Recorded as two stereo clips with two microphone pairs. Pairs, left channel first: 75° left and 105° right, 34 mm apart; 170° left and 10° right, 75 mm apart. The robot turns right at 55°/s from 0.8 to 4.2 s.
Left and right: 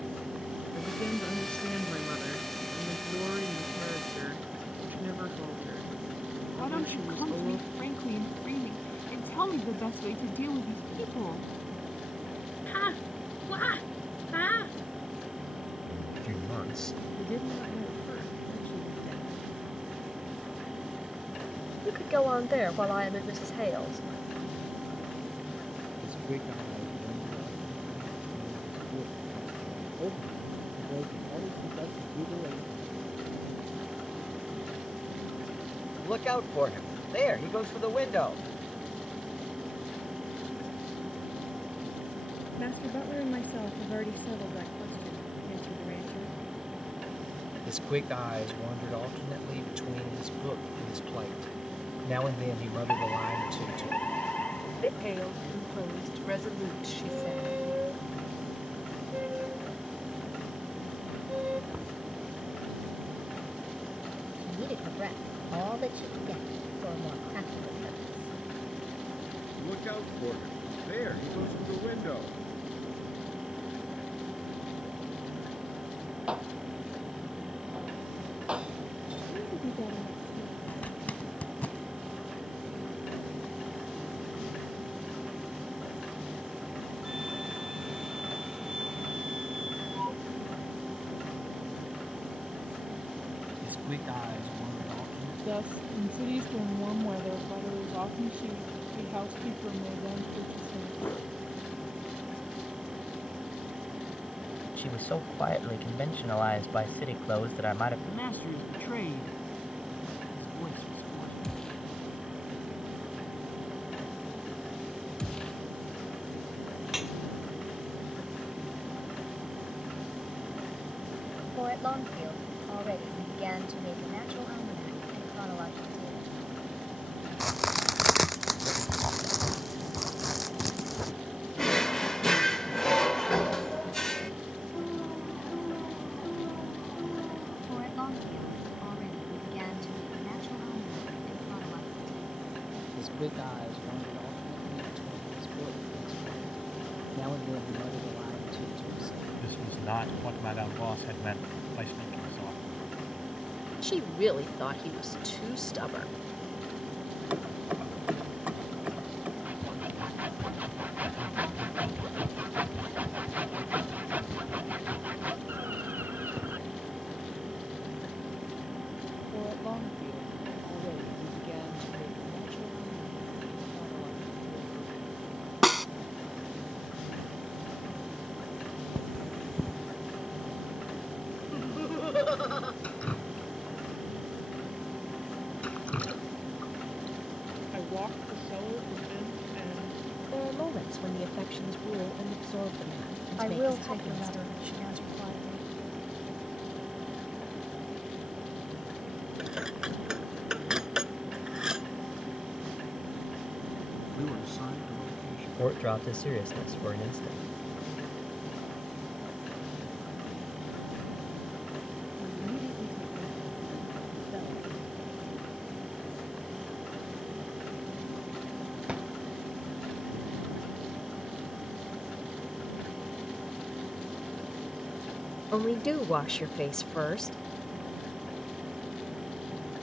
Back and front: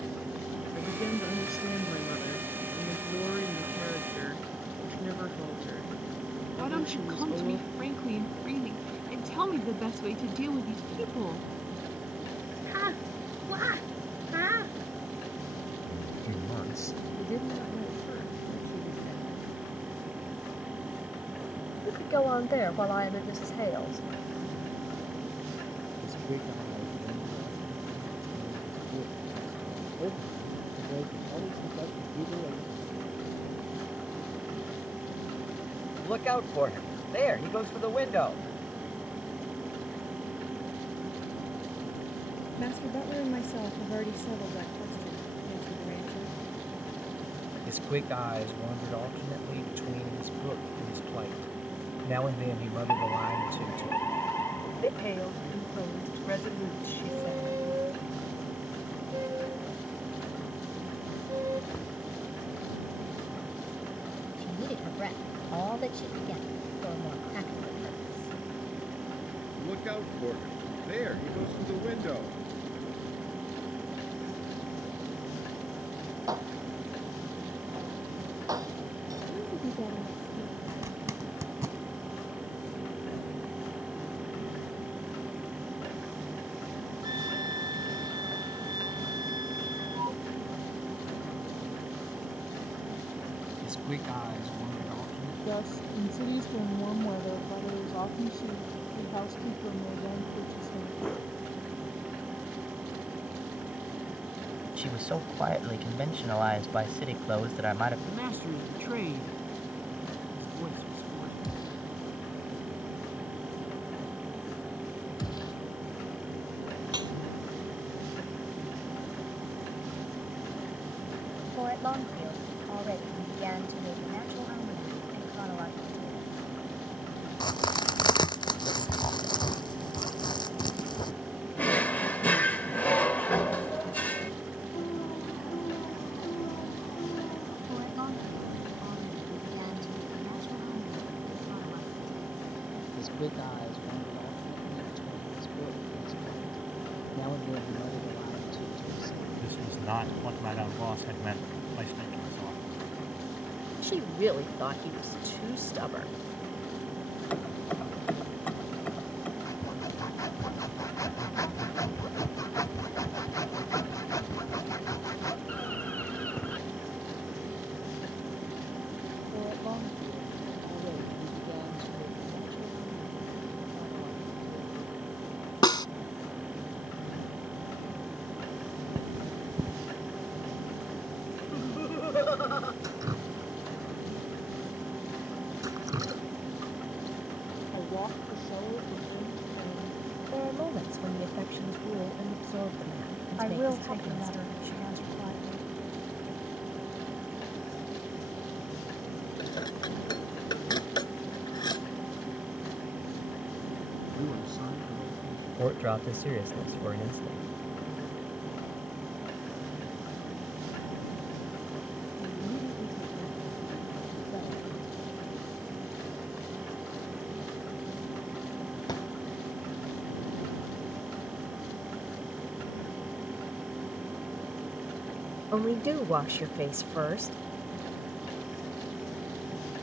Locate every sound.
0.8 s a woman speaking: 90° left; by 7.6 s 80° right
6.6 s a woman speaking: 70° left
12.7 s a scream: 40° left
15.9 s a man speaking: 145° left
17.2 s a woman speaking: 115° left
21.9 s a woman speaking: 160° left
26.0 s a man speaking: 55° right
30.0 s a man speaking: 85° right
36.0 s a man speaking: 110° left
42.6 s a woman speaking: 110° left
47.7 s a man speaking: 55° right
52.9 s a fire alarm: 115° left
55.0 s a woman speaking: 150° left
57.1 s a squeak: 55° right
61.7 s knocking: 135° right
64.4 s a woman speaking: 120° right
69.6 s a man speaking: 65° left
76.3 s dishes clattering: 50° right
79.3 s a woman speaking: 90° left
80.7 s a zipper: 30° left
87.0 s a flute: 30° right
93.6 s a man speaking: 85° right
95.5 s a woman speaking: 160° right
101.0 s a whoosh: 90° left
104.8 s a man speaking: 60° left
108.1 s a man speaking: 50° left
111.4 s a gunshot: 140° left
116.9 s dripping: 25° right
121.6 s a woman speaking: 60° right
127.4 s a crack: 165° left
131.6 s a drawer: 130° left
134.7 s an alarm: 155° left
137.7 s a woman speaking: 10° right
143.0 s a man speaking: straight behind
149.4 s a man speaking: 50° left
153.8 s a woman speaking: 10° left
157.3 s keys jangling: 130° right
159.4 s sawing: 145° right
165.5 s a bird: 125° right
169.3 s a woman speaking: straight ahead
175.6 s a snare drum: 165° left
178.9 s cutlery clinking: 5° left
181.5 s laughter: 135° left
182.8 s dripping: 25° left
187.7 s a woman speaking: 165° right
190.3 s a woman speaking: 15° left
193.4 s a woman speaking: 60° right
199.4 s dishes clattering: 175° right
204.2 s a man speaking: 15° right
205.6 s a man speaking: 40° left
212.2 s a woman speaking: 160° right
218.9 s a thud: 165° right
225.5 s a woman speaking: 10° left